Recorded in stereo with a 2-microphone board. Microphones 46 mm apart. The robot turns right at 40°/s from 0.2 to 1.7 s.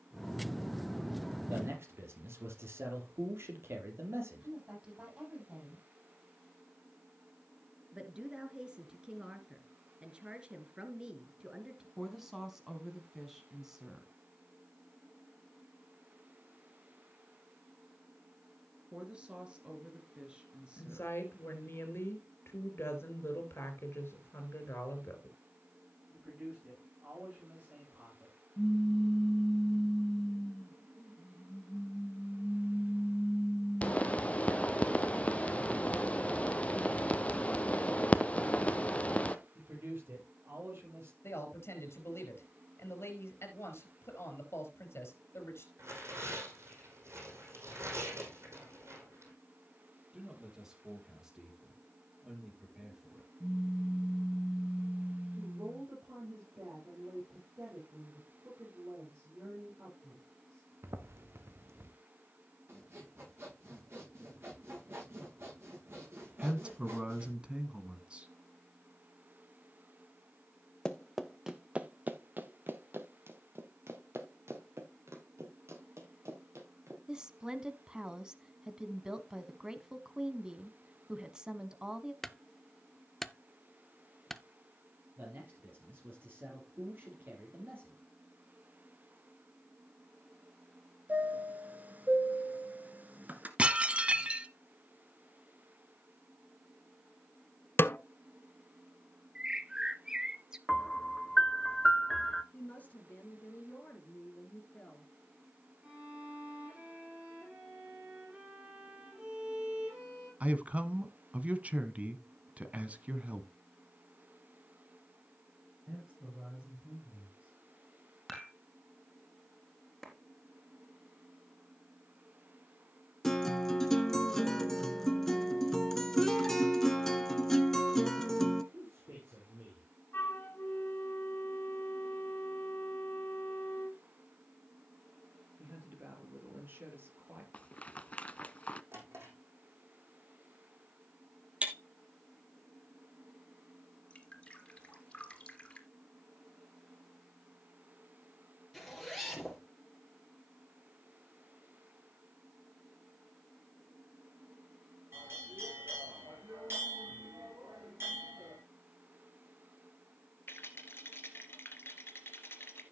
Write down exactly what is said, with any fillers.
The next business was to settle who should carry the message. I'm affected by everything. But do thou hasten to King Arthur, and charge him from me to undertake. Pour the sauce over the fish and serve. Pour the sauce over the fish and serve. Inside were nearly two dozen little packages of hundred dollar bills. He produced it, always from the same pocket. He produced it, always from the. They all pretended to believe it, and the ladies at once put on the false princess, the rich. Do not let us forecast evil, only prepare for it. He rolled upon his back and lay pathetically with crooked legs yearning upwards. Hence arise entanglements. This splendid palace had been built by the grateful Queen Bee, who had summoned all the... The next business was to settle who should carry the message. He must have been within a yard of me when he fell. I have come of your charity to ask your help. Hence the rising movements. Who speaks of me? He hunted about a little and showed us quite.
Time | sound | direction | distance
1.5 | a man speaking | 60° right (ahead or behind) | 4.5 m
4.4 | a woman speaking | 25° right (ahead or behind) | 7.5 m
7.9 | a woman speaking | 20° right (ahead or behind) | 2 m
12.0 | a woman speaking | 10° right (ahead or behind) | 1.4 m
18.9 | a woman speaking | 25° right (ahead or behind) | 2.5 m
20.8 | a woman speaking | 65° left (ahead or behind) | 3.5 m
26.1 | a man speaking | 35° right (ahead or behind) | 9.5 m
28.6 | a pop | 15° left (ahead or behind) | 1.9 m
33.8 | a pop | 30° left (ahead or behind) | 1.1 m
39.5 | a man speaking | 55° right (ahead or behind) | 5.5 m
41.2 | a man speaking | 65° left (ahead or behind) | 4.5 m
45.8 | tearing paper | 75° right (ahead or behind) | 4.5 m
50.1 | a man speaking | 10° right (ahead or behind) | 4.5 m
53.4 | a pop | 5° right (ahead or behind) | 0.5 m
55.4 | a woman speaking | 55° right (ahead or behind) | 6.5 m
60.8 | footsteps | 70° right (ahead or behind) | 2.0 m
62.7 | sawing | 60° right (ahead or behind) | 8.5 m
66.4 | a man speaking | 25° right (ahead or behind) | 1.7 m
70.8 | running footsteps | 15° left (ahead or behind) | 1.0 m
77.1 | a woman speaking | 15° right (ahead or behind) | 1.1 m
82.2 | a clunk | 5° left (ahead or behind) | 0.5 m
85.2 | a man speaking | 45° right (ahead or behind) | 4 m
91.1 | a chime | 35° right (ahead or behind) | 1.7 m
93.6 | dishes clattering | 25° right (ahead or behind) | 1.0 m
97.8 | a snare drum | 55° left (ahead or behind) | 0.7 m
99.3 | a bird | 15° right (ahead or behind) | 0.6 m
100.7 | a piano | 5° left (ahead or behind) | 0.9 m
102.5 | a woman speaking | 35° left (ahead or behind) | 3.5 m
105.8 | a violin | 25° right (ahead or behind) | 6.5 m
110.4 | a man speaking | 30° right (ahead or behind) | 1.2 m
115.8 | a man speaking | 20° right (ahead or behind) | 7.5 m
118.3 | dishes clattering | centre (ahead or behind) | 3.5 m
120.0 | a clap | 5° left (ahead or behind) | 3 m
123.2 | a guitar | 10° left (ahead or behind) | 1.4 m
128.7 | a man speaking | 55° right (ahead or behind) | 5.5 m
130.1 | a flute | 50° left (ahead or behind) | 2.5 m
135.6 | a woman speaking | 50° right (ahead or behind) | 4 m
137.5 | a rattle | 30° left (ahead or behind) | 0.6 m
138.9 | a drawer | 65° right (ahead or behind) | 4 m
141.6 | breaking glass | 30° right (ahead or behind) | 3 m
144.1 | dripping | 25° left (ahead or behind) | 2.5 m
148.7 | a zipper | 5° left (ahead or behind) | 5 m
155.1 | a bell | 55° right (ahead or behind) | 6 m
160.5 | a rattle | 55° left (ahead or behind) | 2.5 m